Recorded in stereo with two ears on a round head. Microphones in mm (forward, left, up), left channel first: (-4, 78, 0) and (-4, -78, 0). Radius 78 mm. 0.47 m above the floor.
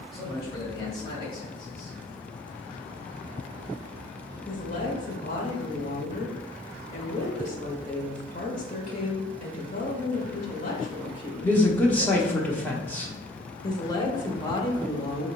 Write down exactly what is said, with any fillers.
So much for the panslavic senses. His legs and body grew longer, and with this lengthening of parts there came a development of intellectual acuity. It is a good site for defense. His legs and body grew longer,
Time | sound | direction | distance
0.1 | a man speaking | 25° left (ahead or behind) | 1.7 m
4.5 | a woman speaking | 45° left (ahead or behind) | 1.5 m
11.4 | a man speaking | 10° left (ahead or behind) | 0.7 m
13.6 | a woman speaking | 25° left (ahead or behind) | 1.0 m